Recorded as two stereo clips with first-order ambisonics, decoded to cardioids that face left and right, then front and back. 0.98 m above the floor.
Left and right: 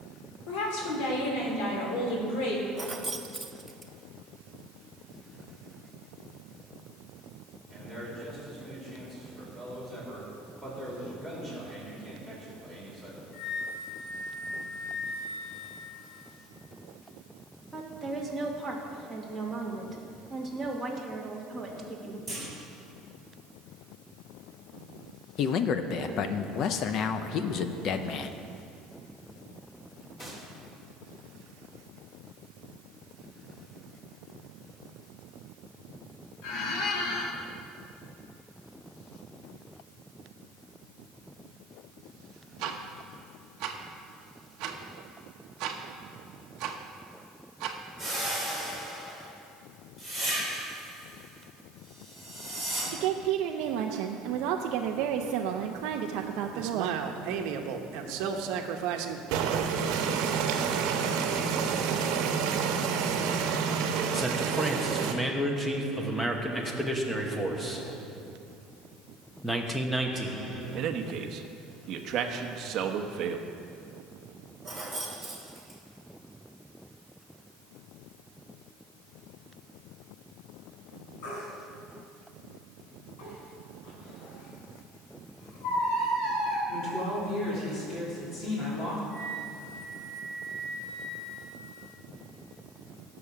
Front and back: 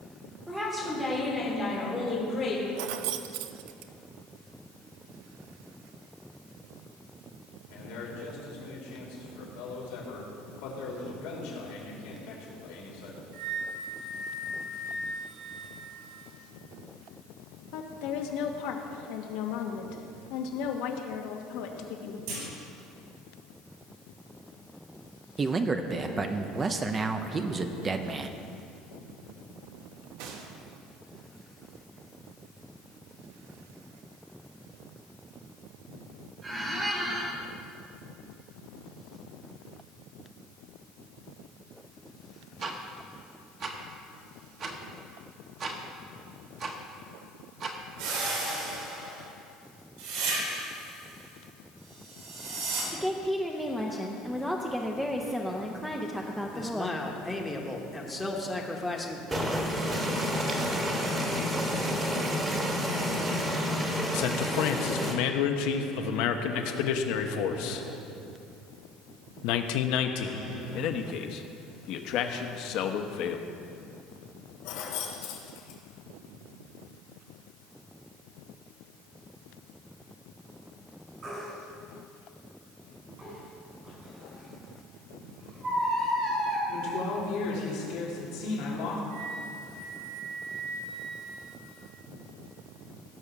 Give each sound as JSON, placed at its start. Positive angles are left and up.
{"t": 0.5, "sound": "a woman speaking", "azimuth_deg": 100, "distance_m": 3.5}
{"t": 2.8, "sound": "keys jangling", "azimuth_deg": -175, "distance_m": 0.6}
{"t": 7.7, "sound": "a man speaking", "azimuth_deg": 5, "distance_m": 4.0}
{"t": 13.3, "sound": "a flute", "azimuth_deg": 150, "distance_m": 2.0}
{"t": 17.7, "sound": "a woman speaking", "azimuth_deg": -5, "distance_m": 1.4}
{"t": 22.3, "sound": "a clunk", "azimuth_deg": -175, "distance_m": 5.5}
{"t": 25.4, "sound": "a man speaking", "azimuth_deg": 115, "distance_m": 0.6}
{"t": 30.2, "sound": "a gunshot", "azimuth_deg": 175, "distance_m": 1.4}
{"t": 36.4, "sound": "a squeak", "azimuth_deg": 105, "distance_m": 1.9}
{"t": 42.6, "sound": "ticking", "azimuth_deg": -120, "distance_m": 1.1}
{"t": 48.0, "sound": "a whoosh", "azimuth_deg": 170, "distance_m": 4.5}
{"t": 52.9, "sound": "a woman speaking", "azimuth_deg": -90, "distance_m": 0.6}
{"t": 56.5, "sound": "a man speaking", "azimuth_deg": -85, "distance_m": 1.1}
{"t": 59.3, "sound": "boiling", "azimuth_deg": -105, "distance_m": 1.2}
{"t": 64.1, "sound": "a man speaking", "azimuth_deg": 5, "distance_m": 1.1}
{"t": 70.7, "sound": "a man speaking", "azimuth_deg": -40, "distance_m": 1.0}
{"t": 74.7, "sound": "keys jangling", "azimuth_deg": 0, "distance_m": 3.0}
{"t": 81.2, "sound": "a baby crying", "azimuth_deg": 110, "distance_m": 5.5}
{"t": 86.7, "sound": "a man speaking", "azimuth_deg": 25, "distance_m": 3.0}
{"t": 89.1, "sound": "a flute", "azimuth_deg": -175, "distance_m": 2.5}